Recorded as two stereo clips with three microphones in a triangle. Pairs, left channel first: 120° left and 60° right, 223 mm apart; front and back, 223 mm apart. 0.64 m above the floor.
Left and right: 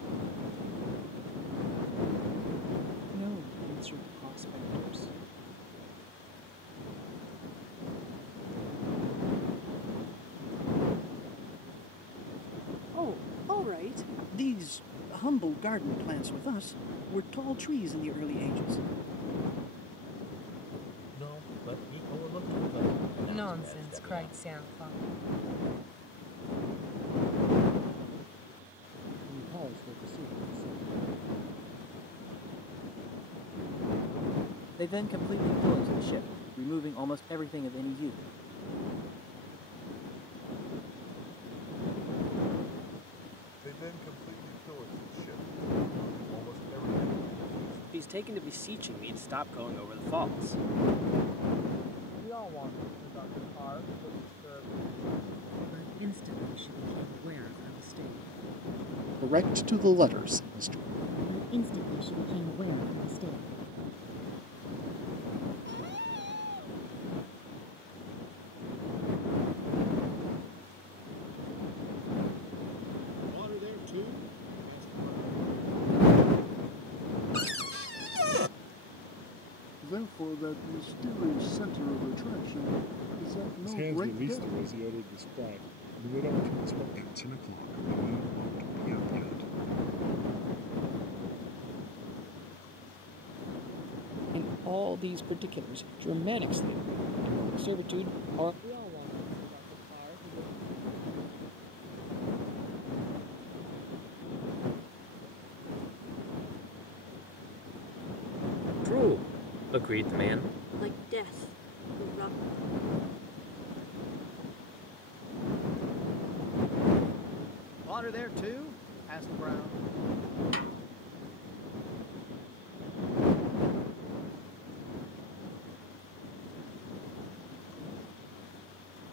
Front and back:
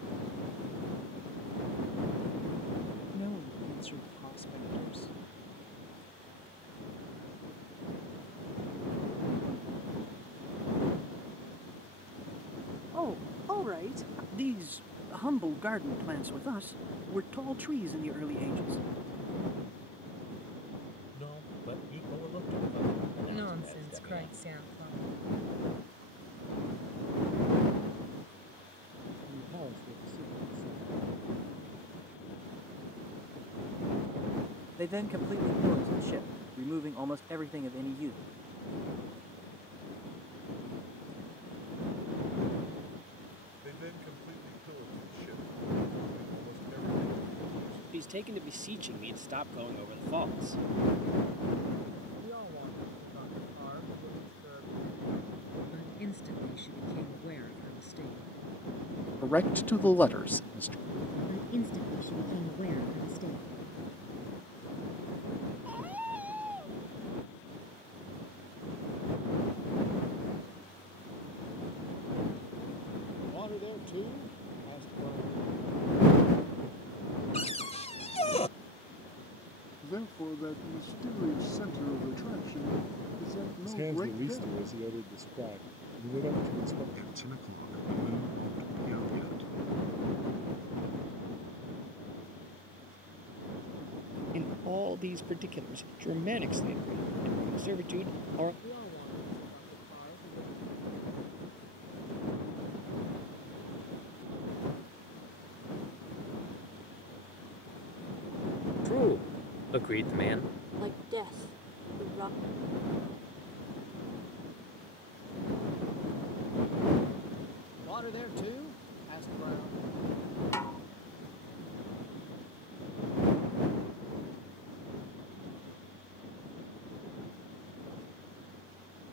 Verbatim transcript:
No, answered the prospectors. Oh, all right. These humble garden plants with us were tall trees in the early ages. No, but people were looking for them. Nonsense, cried Santa Claus. He paused with the secret. They then completely pillaged the ship, removing almost everything of any use. They then completely pillaged the ship, removing almost everything of any use. He's taken to beseeching me to stop going over the falls. We all want to see Doctor Carr, who was disturbed. But instantly she became aware of her mistake. Correct to the letters, Mister But instantly she became aware of her mistake. Water there too? Therefore, that mysterious center of attraction is at no great depth. His hands released her as he uttered this cry, and went up to his heart. At ten o'clock, the moon looked beyond yet. In all these particulars, Germanic slavery and servitude are... We all want to see Doctor Carr, who was... True, agreed the man. Like death, the rock. Water there too? asked Brown.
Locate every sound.
3.1 s a woman speaking: 30° right
12.9 s a woman speaking: 105° right
14.3 s a man speaking: 105° left
21.1 s a man speaking: 55° left
23.3 s a woman speaking: 145° right
29.3 s a man speaking: 125° right
34.8 s a man speaking: 130° left
43.6 s a man speaking: 165° right
47.9 s a man speaking: 135° right
52.2 s a woman speaking: 165° right
55.7 s a woman speaking: 40° right
59.2 s a man speaking: 80° right
61.2 s a woman speaking: 55° left
65.7 s a scream: 95° right
73.3 s a man speaking: 65° right
77.3 s a cupboard door: 60° right
79.8 s a man speaking: 60° left
83.6 s a man speaking: 105° right
87.0 s a man speaking: 160° left
94.3 s a man speaking: 125° right
98.6 s a woman speaking: 20° right
108.8 s a man speaking: 35° right
110.8 s a woman speaking: 110° left
117.9 s a man speaking: 40° left
120.5 s a snare drum: 75° right